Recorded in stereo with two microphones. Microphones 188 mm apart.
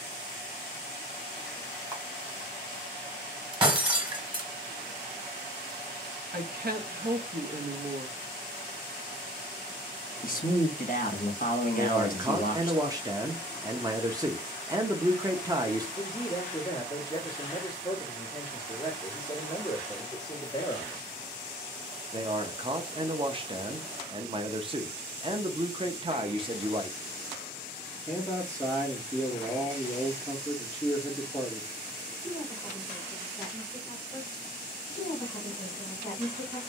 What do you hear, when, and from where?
1.9 s a camera shutter: 20° right (ahead or behind), 0.9 m
3.5 s breaking glass: 25° right (ahead or behind), 1.4 m
6.3 s a woman speaking: 55° right (ahead or behind), 0.6 m
10.2 s a man speaking: 50° left (ahead or behind), 1.3 m
11.8 s a man speaking: 20° right (ahead or behind), 0.6 m
16.0 s a man speaking: 20° left (ahead or behind), 1.2 m
22.1 s a man speaking: 30° right (ahead or behind), 0.6 m
28.1 s a man speaking: 10° left (ahead or behind), 1.2 m
32.2 s a woman speaking: 20° left (ahead or behind), 0.9 m
34.9 s a woman speaking: 20° left (ahead or behind), 1.0 m